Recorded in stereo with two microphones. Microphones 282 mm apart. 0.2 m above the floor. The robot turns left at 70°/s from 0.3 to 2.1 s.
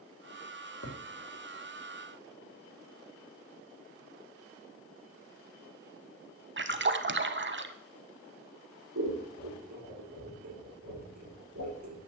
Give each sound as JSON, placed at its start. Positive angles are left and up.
{"t": 0.8, "sound": "a thud", "side_deg": 65, "distance_m": 2.5}
{"t": 6.6, "sound": "a splash", "side_deg": -40, "distance_m": 0.5}
{"t": 8.9, "sound": "scissors", "side_deg": -75, "distance_m": 5.5}